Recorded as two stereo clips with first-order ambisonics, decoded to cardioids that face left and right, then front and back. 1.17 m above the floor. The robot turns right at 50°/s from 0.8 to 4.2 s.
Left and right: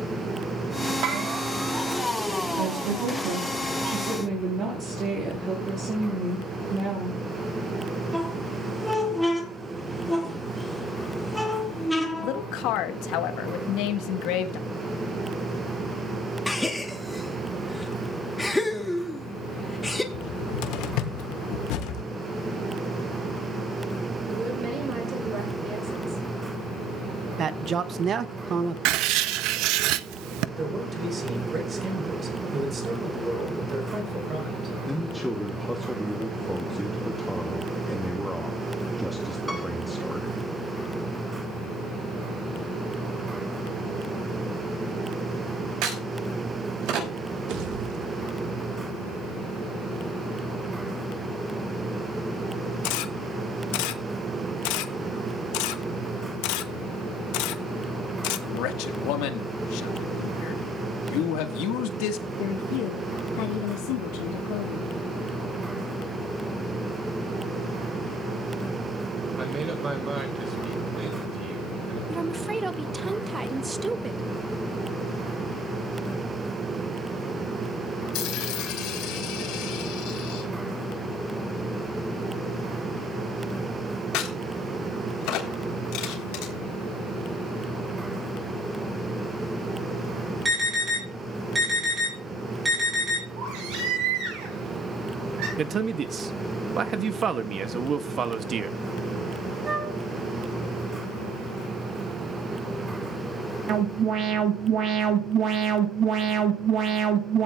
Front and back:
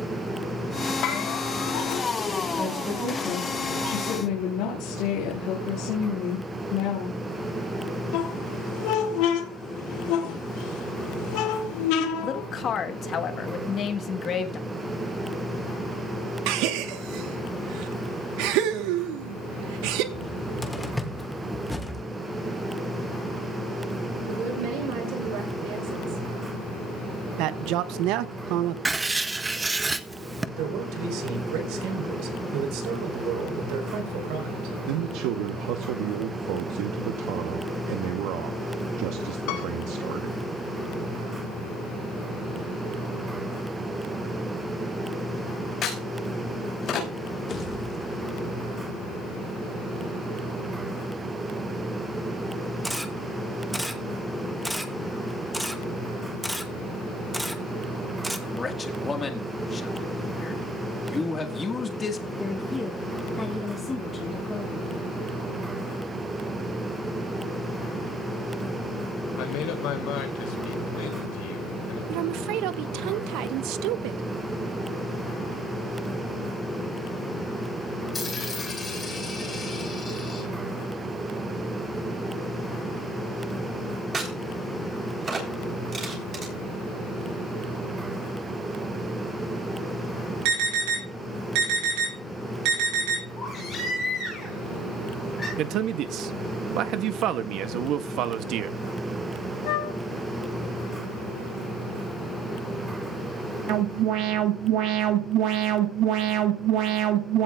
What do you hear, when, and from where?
1.0 s a bell: 45° right, 3.5 m; by 2.1 s 10° left, 3.5 m
2.6 s a woman speaking: 115° right, 3 m; by 7.2 s 30° right, 3 m
8.1 s a squeak: 5° left, 2.0 m
12.2 s a woman speaking: 60° left, 1.3 m
16.5 s a gasp: 175° left, 1.2 m
20.1 s a cupboard door: 85° left, 1.3 m
24.3 s a woman speaking: 150° right, 2.5 m
27.4 s a man speaking: 150° right, 0.7 m
28.9 s writing: 100° right, 0.5 m
30.6 s a man speaking: 160° right, 3.5 m
34.9 s a man speaking: straight behind, 1.0 m
39.5 s a piano: straight ahead, 3.5 m
45.8 s a crack: 55° right, 5.5 m
47.5 s a pop: 60° right, 1.6 m
52.8 s a camera shutter: 95° left, 0.9 m
58.5 s a man speaking: 75° left, 1.6 m
62.4 s a woman speaking: 80° left, 1.5 m
69.4 s a man speaking: 20° right, 2.5 m
72.1 s a woman speaking: 170° right, 0.5 m
78.1 s a dropped coin: 75° left, 3.5 m
84.1 s a crack: 115° left, 3.5 m
90.5 s an alarm: 170° right, 6.5 m
93.4 s a baby crying: 75° right, 8.5 m
95.6 s a man speaking: 150° right, 0.7 m
99.6 s a flute: 20° right, 1.3 m
103.7 s an alarm: 145° right, 1.5 m